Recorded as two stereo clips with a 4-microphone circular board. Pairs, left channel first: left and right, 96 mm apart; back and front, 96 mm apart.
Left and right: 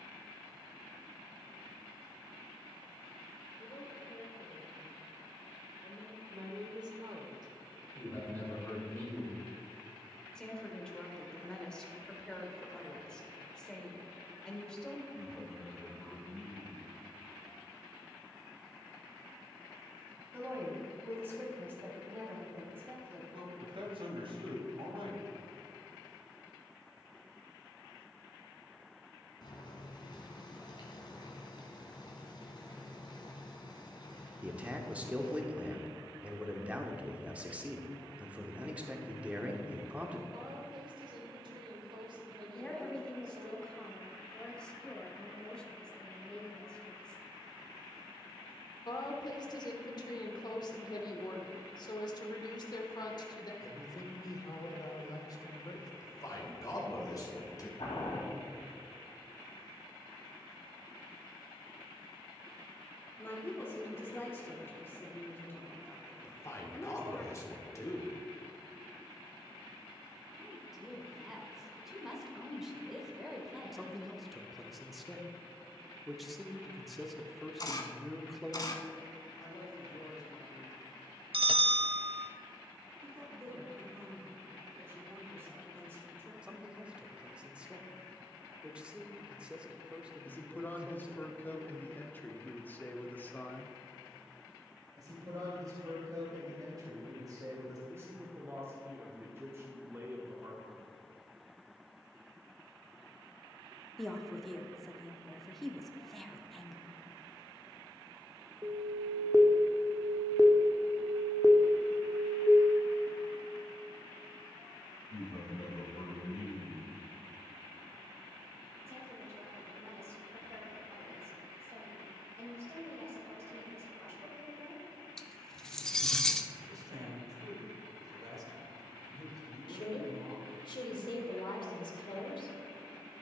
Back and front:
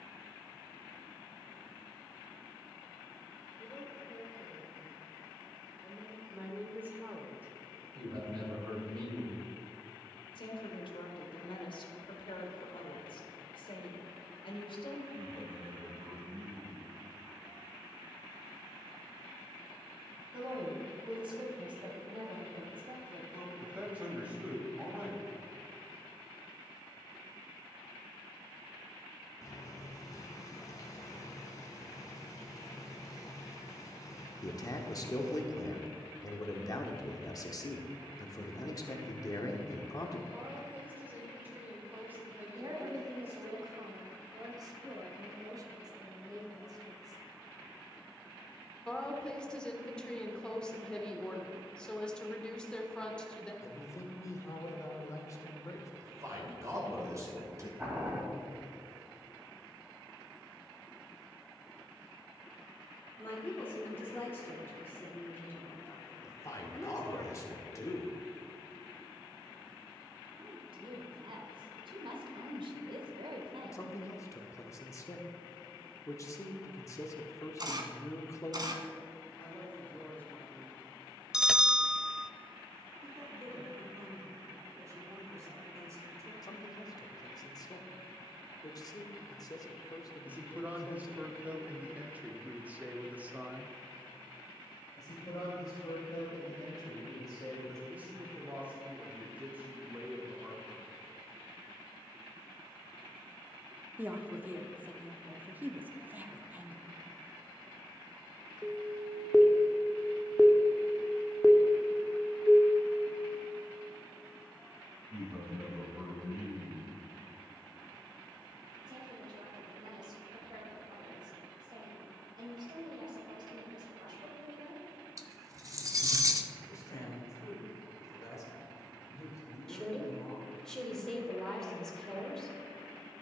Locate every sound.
3.6 s a woman speaking: 110° left, 1.0 m
6.3 s a woman speaking: 65° right, 1.4 m
8.0 s a man speaking: 25° left, 2.5 m
10.3 s a woman speaking: 170° left, 1.5 m
15.1 s a man speaking: straight ahead, 2.5 m
20.3 s a woman speaking: 25° right, 2.5 m
23.3 s a man speaking: 75° right, 2.5 m
29.4 s boiling: 130° left, 1.5 m
34.4 s a man speaking: 160° right, 0.9 m
40.3 s a woman speaking: 65° right, 1.5 m
42.5 s a woman speaking: 15° left, 1.4 m
48.9 s a woman speaking: 100° left, 1.2 m
53.6 s a man speaking: 130° left, 1.2 m
56.0 s a man speaking: 50° left, 2.5 m
57.8 s boiling: 70° left, 3.5 m
63.2 s a woman speaking: 130° left, 1.5 m
66.2 s a man speaking: 135° left, 1.1 m
70.4 s a woman speaking: 5° right, 1.6 m
73.7 s a man speaking: straight behind, 0.8 m
77.6 s a camera shutter: 45° left, 1.0 m
79.3 s a man speaking: 115° left, 1.8 m
81.3 s a bell: 85° right, 0.5 m
83.0 s a woman speaking: 35° right, 1.2 m
86.4 s a man speaking: 165° right, 0.9 m
90.2 s a man speaking: 50° left, 0.7 m
95.0 s a man speaking: 135° right, 2.5 m
97.9 s a man speaking: 55° right, 1.1 m
104.0 s a woman speaking: 5° left, 0.6 m
108.6 s an alarm: 70° right, 0.6 m
115.1 s a man speaking: 85° left, 3.5 m
118.9 s a woman speaking: 30° right, 2.5 m
125.2 s cutlery clinking: 10° left, 0.6 m
126.7 s a man speaking: 130° right, 1.7 m
129.7 s a woman speaking: 95° left, 1.7 m